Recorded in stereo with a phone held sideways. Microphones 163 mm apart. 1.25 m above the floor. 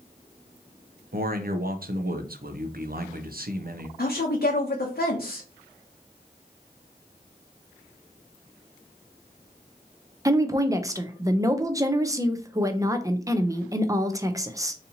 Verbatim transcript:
Or in your walks in the woods, will you be likely to see many... How shall we get over the fence? Henry Poindexter, the noble, generous youth who had not an enemy in all Texas.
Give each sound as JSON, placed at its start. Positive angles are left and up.
{"t": 1.1, "sound": "a man speaking", "side_deg": -65, "distance_m": 0.6}
{"t": 4.0, "sound": "a woman speaking", "side_deg": 80, "distance_m": 0.7}
{"t": 10.2, "sound": "a woman speaking", "side_deg": -20, "distance_m": 0.5}